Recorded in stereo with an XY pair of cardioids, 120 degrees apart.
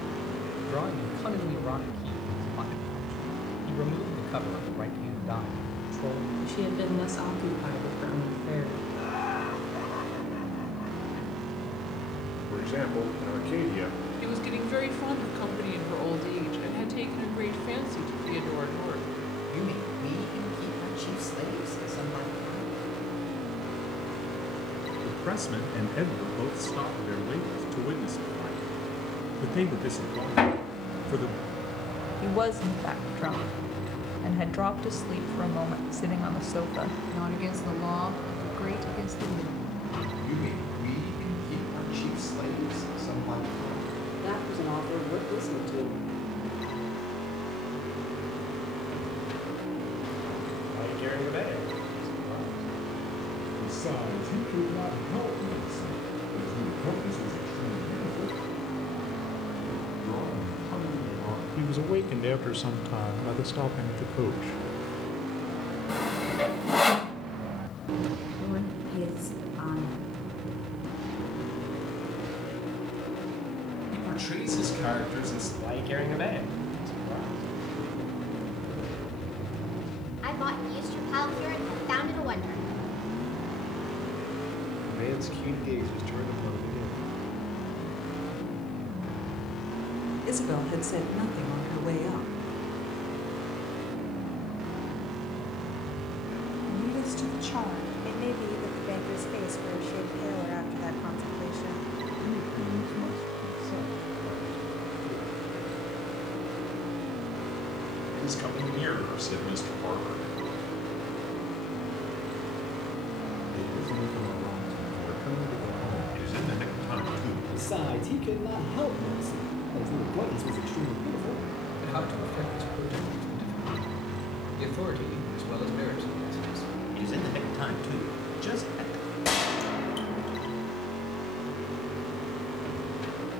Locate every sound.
0.7 s a man speaking: 50° left, 1.4 m
6.4 s a woman speaking: 70° left, 2 m
8.9 s laughter: 65° left, 1.0 m
12.5 s a man speaking: 65° left, 1.5 m
14.2 s a woman speaking: 65° left, 1.4 m
19.5 s a man speaking: 60° left, 2 m
25.0 s a man speaking: 40° left, 1.8 m
30.4 s hammering: 60° left, 2.5 m
32.2 s a woman speaking: 40° left, 1.1 m
37.1 s a woman speaking: 25° left, 1.0 m
40.2 s a man speaking: 65° left, 3.5 m
44.2 s a woman speaking: 50° left, 3.5 m
50.7 s a man speaking: 65° left, 3 m
53.6 s a man speaking: 60° left, 2 m
60.0 s a man speaking: 60° left, 3 m
61.6 s a man speaking: 55° left, 1.1 m
65.9 s sawing: 20° left, 0.8 m
68.4 s a woman speaking: 50° left, 2.5 m
73.9 s a man speaking: 60° left, 2.5 m
75.6 s a man speaking: 50° left, 1.9 m
80.2 s a woman speaking: 65° left, 1.9 m
84.9 s a man speaking: 70° left, 1.6 m
90.3 s a woman speaking: 65° left, 1.3 m
96.7 s a woman speaking: 55° left, 2 m
98.0 s a woman speaking: 45° left, 1.1 m
102.2 s a man speaking: 60° left, 0.7 m
108.1 s a man speaking: 65° left, 3 m
113.5 s a man speaking: 65° left, 1.4 m
116.1 s a man speaking: 60° left, 3.5 m
117.5 s a man speaking: 50° left, 3.5 m
121.8 s a man speaking: 70° left, 3.5 m
127.0 s a man speaking: 55° left, 2 m
129.2 s a gunshot: 60° left, 2 m